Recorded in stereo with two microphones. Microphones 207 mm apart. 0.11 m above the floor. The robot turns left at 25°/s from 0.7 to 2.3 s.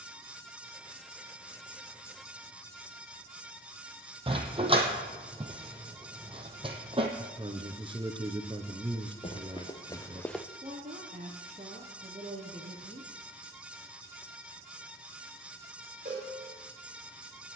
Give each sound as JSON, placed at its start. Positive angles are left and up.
{"t": 4.3, "sound": "a dog barking", "side_deg": -25, "distance_m": 1.6}
{"t": 7.2, "sound": "a man speaking", "side_deg": -25, "distance_m": 1.1}
{"t": 9.2, "sound": "running footsteps", "side_deg": 25, "distance_m": 2.0}
{"t": 10.6, "sound": "a woman speaking", "side_deg": -35, "distance_m": 2.5}
{"t": 16.1, "sound": "a cowbell", "side_deg": -40, "distance_m": 6.0}